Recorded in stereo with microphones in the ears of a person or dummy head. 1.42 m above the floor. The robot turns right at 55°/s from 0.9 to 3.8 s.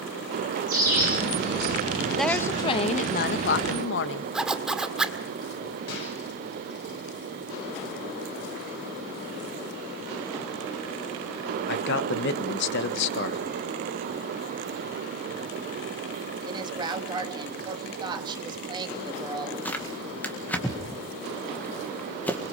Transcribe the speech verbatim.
There's a train at nine o'clock in the morning. I've got the mitten instead of the scarf. In his brow darkened, Kofi thought she was playing with the girl.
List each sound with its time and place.
0.7 s a bird: 50° right (ahead or behind), 10 m; by 1.2 s 65° right (ahead or behind), 10 m
2.2 s a woman speaking: straight ahead, 1.2 m; by 4.2 s 90° left, 1.2 m
4.3 s a zipper: 5° right (ahead or behind), 1.8 m
5.9 s a gunshot: 80° left, 7.5 m
11.7 s a man speaking: 65° left (ahead or behind), 1.7 m
16.4 s a woman speaking: 25° right (ahead or behind), 2.5 m
19.6 s tearing paper: 5° left (ahead or behind), 1.7 m